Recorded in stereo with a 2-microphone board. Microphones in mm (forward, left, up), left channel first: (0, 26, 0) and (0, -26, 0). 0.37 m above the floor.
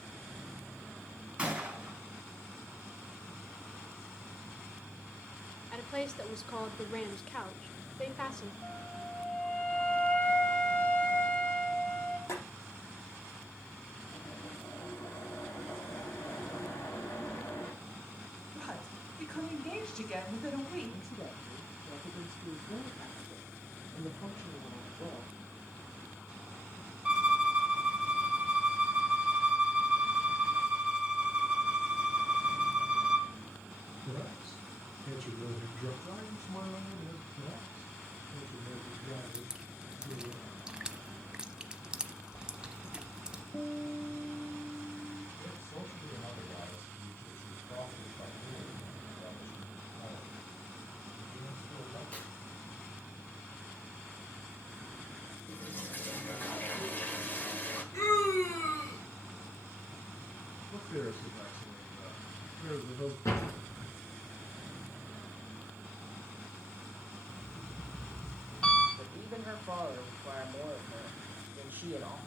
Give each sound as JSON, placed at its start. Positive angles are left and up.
{"t": 1.4, "sound": "a gunshot", "side_deg": -20, "distance_m": 3.5}
{"t": 5.7, "sound": "a woman speaking", "side_deg": 15, "distance_m": 0.8}
{"t": 8.6, "sound": "a flute", "side_deg": 25, "distance_m": 2.0}
{"t": 12.3, "sound": "boiling", "side_deg": 75, "distance_m": 7.5}
{"t": 18.5, "sound": "a woman speaking", "side_deg": 15, "distance_m": 3.0}
{"t": 20.9, "sound": "a woman speaking", "side_deg": 85, "distance_m": 9.0}
{"t": 27.1, "sound": "a violin", "side_deg": -20, "distance_m": 1.4}
{"t": 34.0, "sound": "a man speaking", "side_deg": 5, "distance_m": 5.0}
{"t": 36.0, "sound": "a man speaking", "side_deg": 85, "distance_m": 9.0}
{"t": 37.4, "sound": "a man speaking", "side_deg": 65, "distance_m": 6.0}
{"t": 39.3, "sound": "dripping", "side_deg": -15, "distance_m": 0.8}
{"t": 43.5, "sound": "a guitar", "side_deg": 55, "distance_m": 0.9}
{"t": 45.4, "sound": "a man speaking", "side_deg": 60, "distance_m": 9.0}
{"t": 52.1, "sound": "tearing paper", "side_deg": 25, "distance_m": 4.5}
{"t": 55.5, "sound": "a toilet flushing", "side_deg": 40, "distance_m": 1.7}
{"t": 57.9, "sound": "a scream", "side_deg": 80, "distance_m": 5.0}
{"t": 60.7, "sound": "a man speaking", "side_deg": 45, "distance_m": 5.0}
{"t": 63.2, "sound": "a door slam", "side_deg": 75, "distance_m": 4.0}
{"t": 67.3, "sound": "an alarm clock", "side_deg": 15, "distance_m": 5.0}
{"t": 69.0, "sound": "a man speaking", "side_deg": -40, "distance_m": 1.6}